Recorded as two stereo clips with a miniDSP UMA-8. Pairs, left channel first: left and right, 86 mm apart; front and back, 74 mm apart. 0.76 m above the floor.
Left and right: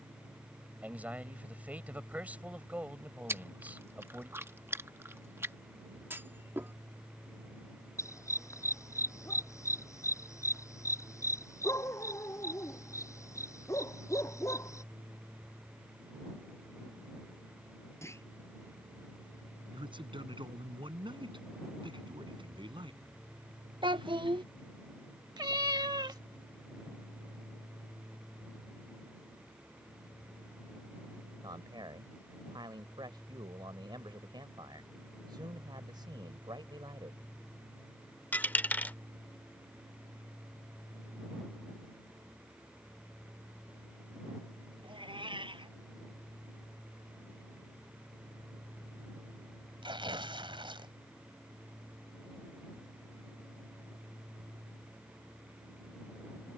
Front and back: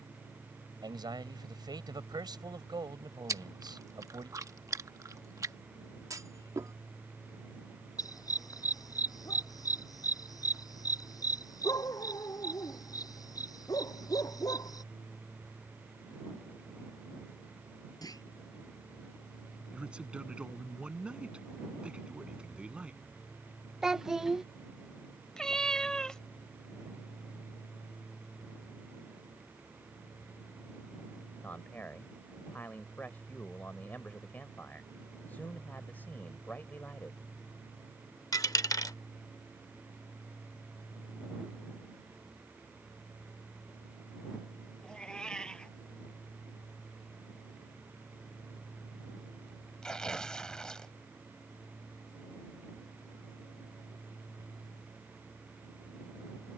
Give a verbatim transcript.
Anxiety for the fate of a purse full of gold Napoleons. A forty... Pirates have done it all in one night. They can do anything they like. Daddy. Tom Perry, piling fresh fuel on the embers of the campfire, soon had the scene brightly lighted.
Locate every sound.
0.8 s a man speaking: 165° right
3.3 s chewing: 145° right
6.1 s a clunk: 150° right
8.0 s a dog barking: 35° left
18.0 s a clunk: 35° left
19.7 s a man speaking: 105° right
23.8 s a child speaking: 95° right
25.4 s a cat meowing: 80° right
31.4 s a man speaking: 65° right
38.3 s a dropped coin: 25° left
44.8 s a cat meowing: 80° right
49.8 s tearing paper: 80° right